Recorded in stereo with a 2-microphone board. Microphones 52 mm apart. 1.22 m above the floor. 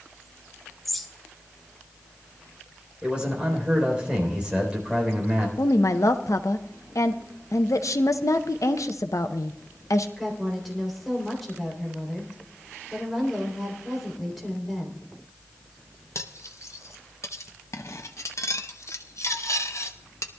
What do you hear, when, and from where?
0.8 s a bird: centre (ahead or behind), 0.7 m
3.0 s a man speaking: 20° right (ahead or behind), 3.5 m
5.6 s a woman speaking: 75° left (ahead or behind), 0.7 m
10.2 s a woman speaking: centre (ahead or behind), 3.5 m
16.1 s cutlery clinking: 70° left (ahead or behind), 0.8 m